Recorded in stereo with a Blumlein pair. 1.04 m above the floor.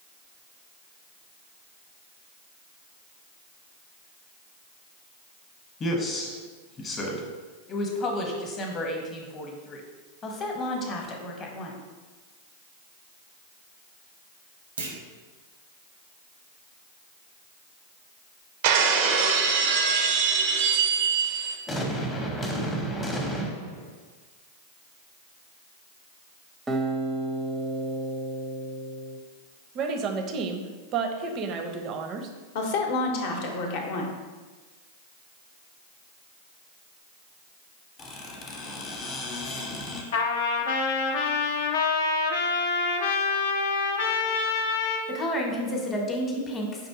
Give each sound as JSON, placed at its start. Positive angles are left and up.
{"t": 5.8, "sound": "a man speaking", "azimuth_deg": 25, "distance_m": 1.0}
{"t": 7.7, "sound": "a woman speaking", "azimuth_deg": 30, "distance_m": 1.0}
{"t": 10.2, "sound": "a woman speaking", "azimuth_deg": 25, "distance_m": 0.9}
{"t": 14.8, "sound": "a clunk", "azimuth_deg": -70, "distance_m": 0.7}
{"t": 18.6, "sound": "breaking glass", "azimuth_deg": -50, "distance_m": 0.5}
{"t": 21.7, "sound": "an explosion", "azimuth_deg": 10, "distance_m": 0.7}
{"t": 26.7, "sound": "a guitar", "azimuth_deg": -15, "distance_m": 0.6}
{"t": 29.8, "sound": "a woman speaking", "azimuth_deg": -35, "distance_m": 0.6}
{"t": 32.5, "sound": "a woman speaking", "azimuth_deg": 50, "distance_m": 0.7}
{"t": 38.0, "sound": "a squeak", "azimuth_deg": 25, "distance_m": 1.0}
{"t": 40.1, "sound": "a trumpet", "azimuth_deg": 55, "distance_m": 0.5}
{"t": 45.1, "sound": "a woman speaking", "azimuth_deg": 20, "distance_m": 0.9}